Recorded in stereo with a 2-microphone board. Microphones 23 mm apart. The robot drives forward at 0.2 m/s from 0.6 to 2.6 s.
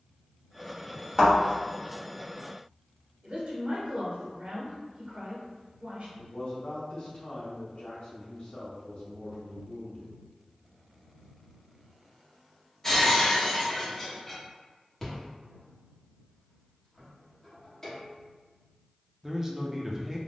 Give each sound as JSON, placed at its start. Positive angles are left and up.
{"t": 1.2, "sound": "a thud", "side_deg": -25, "distance_m": 1.3}
{"t": 3.2, "sound": "a woman speaking", "side_deg": -70, "distance_m": 1.2}
{"t": 6.2, "sound": "a man speaking", "side_deg": 65, "distance_m": 1.0}
{"t": 12.8, "sound": "breaking glass", "side_deg": 20, "distance_m": 0.8}
{"t": 15.0, "sound": "a rattle", "side_deg": 25, "distance_m": 1.1}
{"t": 19.2, "sound": "a man speaking", "side_deg": -20, "distance_m": 0.5}